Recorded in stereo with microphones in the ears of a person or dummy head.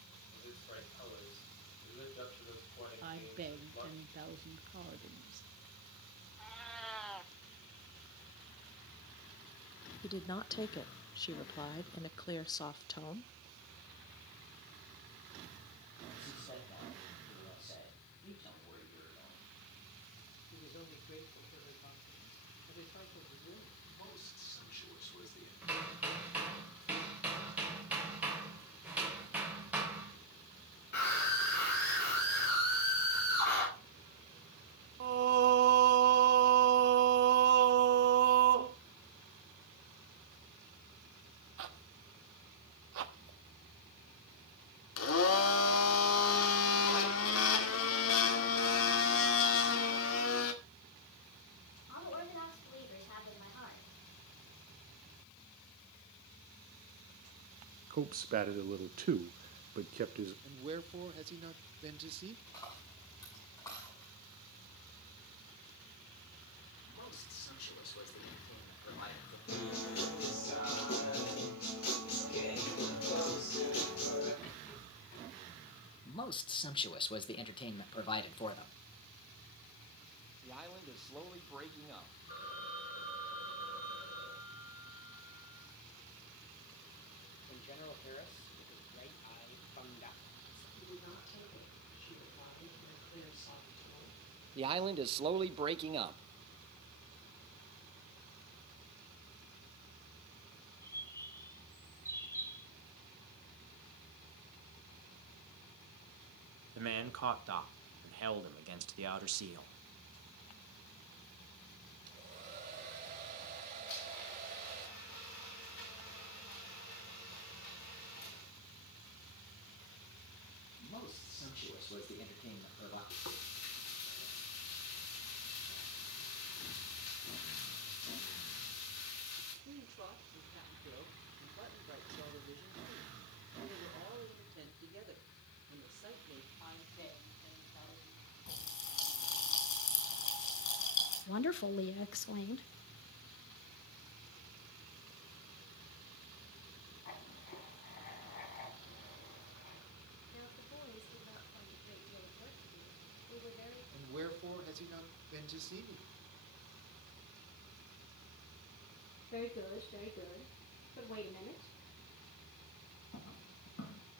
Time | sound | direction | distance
0.3 | a man speaking | 45° left (ahead or behind) | 9.5 m
3.0 | a woman speaking | 35° right (ahead or behind) | 0.5 m
6.4 | a cat meowing | 5° left (ahead or behind) | 0.7 m
10.0 | a woman speaking | 20° left (ahead or behind) | 0.5 m
16.1 | a man speaking | 30° left (ahead or behind) | 5.5 m
20.5 | a man speaking | 50° left (ahead or behind) | 2.5 m
23.9 | a man speaking | 55° left (ahead or behind) | 6.5 m
25.6 | hammering | 5° right (ahead or behind) | 3 m
30.9 | a scream | 55° left (ahead or behind) | 5.5 m
35.0 | singing | 55° right (ahead or behind) | 0.7 m
41.6 | a zipper | 70° right (ahead or behind) | 1.3 m
45.0 | a blender | 80° left | 1.4 m
51.9 | a woman speaking | 70° left (ahead or behind) | 5.5 m
57.9 | a man speaking | 40° right (ahead or behind) | 0.5 m
60.4 | a man speaking | 30° right (ahead or behind) | 0.5 m
62.5 | a dropped coin | 25° left (ahead or behind) | 5.5 m
66.8 | a man speaking | 85° left | 4 m
69.5 | a guitar | 50° left (ahead or behind) | 9 m
74.4 | a rattle | 45° left (ahead or behind) | 7 m
76.0 | a man speaking | 25° left (ahead or behind) | 1.3 m
80.4 | a man speaking | centre (ahead or behind) | 1.7 m
82.3 | a phone ringing | 55° left (ahead or behind) | 4.5 m
87.5 | a man speaking | 40° left (ahead or behind) | 1.8 m
90.8 | a woman speaking | 40° left (ahead or behind) | 7 m
94.5 | a man speaking | 30° right (ahead or behind) | 0.7 m
100.8 | a bird | 15° left (ahead or behind) | 1.7 m
106.8 | a man speaking | 80° right | 1.3 m
112.1 | a hair dryer | 45° right (ahead or behind) | 5 m
113.9 | a blender | 65° left (ahead or behind) | 6.5 m
120.8 | a man speaking | 45° left (ahead or behind) | 3 m
123.1 | frying | 85° left | 2.5 m
129.7 | a woman speaking | 65° right (ahead or behind) | 4 m
136.6 | a woman speaking | 25° left (ahead or behind) | 5.5 m
138.5 | a pop | 80° left | 4.5 m
141.3 | a woman speaking | 60° left (ahead or behind) | 0.6 m
147.1 | writing | 45° left (ahead or behind) | 1.7 m
150.3 | a woman speaking | 50° left (ahead or behind) | 2.5 m
153.9 | a man speaking | 65° right (ahead or behind) | 3 m
159.3 | a woman speaking | 50° left (ahead or behind) | 2.5 m
163.1 | footsteps | 60° left (ahead or behind) | 3.5 m